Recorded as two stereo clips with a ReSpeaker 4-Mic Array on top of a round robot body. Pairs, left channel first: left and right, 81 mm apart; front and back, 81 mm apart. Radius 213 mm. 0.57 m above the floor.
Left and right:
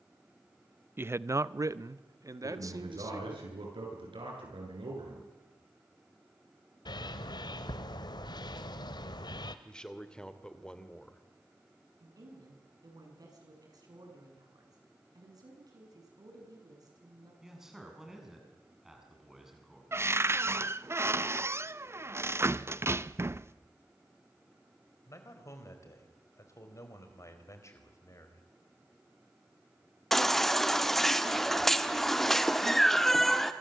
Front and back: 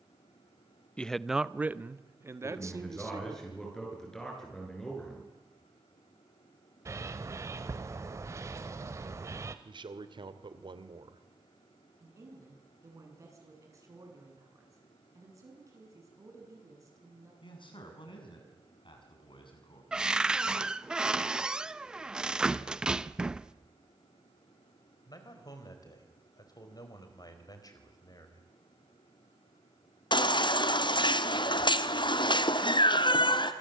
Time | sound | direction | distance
1.0 | a man speaking | 65° right | 0.9 m
2.4 | a man speaking | 85° right | 10 m
6.8 | a bird | 125° left | 0.8 m
9.7 | a man speaking | 170° left | 2.5 m
12.0 | a woman speaking | 130° right | 8 m
17.4 | a man speaking | 5° right | 7 m
19.9 | a cupboard door | 110° right | 1.0 m
25.1 | a man speaking | 35° left | 4.5 m
30.1 | a baby crying | 5° left | 1.5 m